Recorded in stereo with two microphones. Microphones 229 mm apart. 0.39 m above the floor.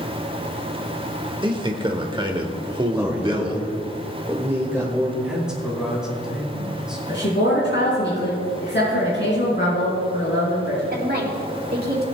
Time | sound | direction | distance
1.4 | a man speaking | 20° right (ahead or behind) | 0.9 m
3.0 | a man speaking | 10° right (ahead or behind) | 1.3 m
5.2 | a man speaking | 5° right (ahead or behind) | 3.5 m
7.1 | a woman speaking | 50° left (ahead or behind) | 3.5 m
10.9 | a woman speaking | 45° right (ahead or behind) | 3 m